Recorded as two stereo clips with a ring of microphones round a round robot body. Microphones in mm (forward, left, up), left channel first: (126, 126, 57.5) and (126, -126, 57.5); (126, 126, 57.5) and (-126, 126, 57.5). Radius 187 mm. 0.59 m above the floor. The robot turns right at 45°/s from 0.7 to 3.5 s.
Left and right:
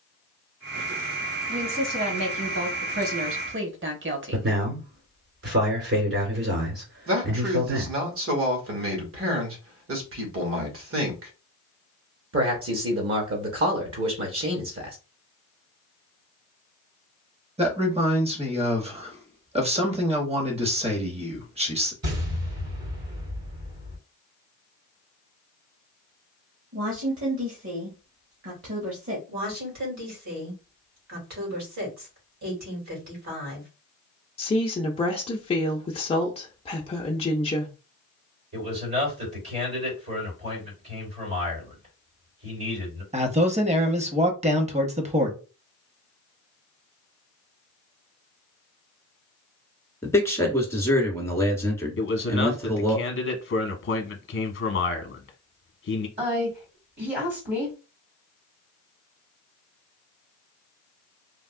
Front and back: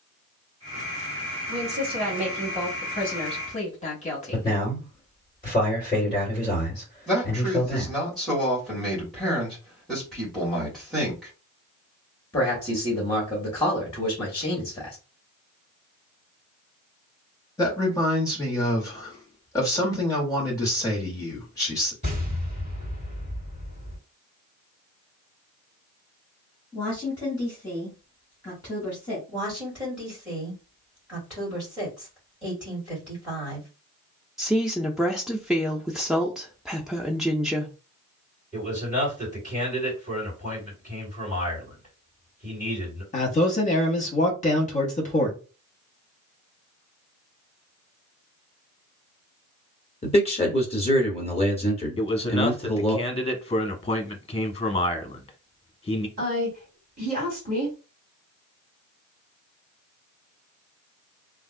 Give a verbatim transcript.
We insisted on making both the prisoners plead not guilty. But now, the fire faded out of his eyes, That and he fell truth is back. not so often made apparent as people might think. Perhaps you see the mark of the collar to which my chain is fastened. That reminds me of of something I wanted to say to you, she said. Washington, D C, October sixth. Washington, D C, October sixth, eighteen fifty-five. Season a breast of veal with salt, pepper, and ginger. It was enough that the candidate for an appointment came from Ireland. He needed no- Athos and Aramis walked down towards the port. The big shed was deserted when the lads entered. It was enough that the lo- candidate for an appointment came from Ireland. He ne- I... he asked me.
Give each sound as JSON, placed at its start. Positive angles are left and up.
{"t": 1.5, "sound": "a woman speaking", "azimuth_deg": -150, "distance_m": 1.0}
{"t": 4.3, "sound": "a man speaking", "azimuth_deg": -75, "distance_m": 2.5}
{"t": 7.1, "sound": "a man speaking", "azimuth_deg": -90, "distance_m": 1.3}
{"t": 12.3, "sound": "a man speaking", "azimuth_deg": -80, "distance_m": 1.0}
{"t": 17.6, "sound": "a man speaking", "azimuth_deg": -60, "distance_m": 1.1}
{"t": 22.0, "sound": "an explosion", "azimuth_deg": -110, "distance_m": 2.5}
{"t": 26.7, "sound": "a woman speaking", "azimuth_deg": -75, "distance_m": 1.2}
{"t": 29.3, "sound": "a woman speaking", "azimuth_deg": -95, "distance_m": 2.0}
{"t": 34.4, "sound": "a woman speaking", "azimuth_deg": 95, "distance_m": 0.6}
{"t": 38.5, "sound": "a man speaking", "azimuth_deg": -115, "distance_m": 2.5}
{"t": 43.1, "sound": "a man speaking", "azimuth_deg": -40, "distance_m": 0.9}
{"t": 50.0, "sound": "a man speaking", "azimuth_deg": 25, "distance_m": 1.3}
{"t": 52.0, "sound": "a man speaking", "azimuth_deg": 65, "distance_m": 1.0}
{"t": 56.2, "sound": "a woman speaking", "azimuth_deg": -140, "distance_m": 1.8}